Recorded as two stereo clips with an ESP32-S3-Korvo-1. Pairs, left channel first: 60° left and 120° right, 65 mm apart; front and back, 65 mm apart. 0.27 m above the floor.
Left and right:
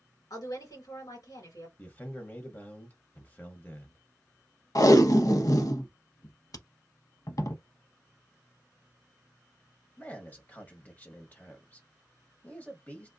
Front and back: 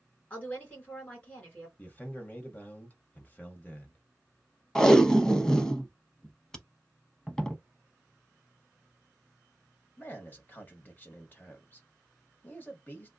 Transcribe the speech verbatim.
I'll do anything for him I can if you... The offender made a bound and fell dead. Man, there's a contradiction in terms. He's a beast,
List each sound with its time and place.
0.3 s a woman speaking: 65° left, 2.5 m
1.8 s a man speaking: 35° left, 1.0 m
4.8 s tape being pulled: 80° left, 0.6 m
10.0 s a man speaking: 25° left, 1.1 m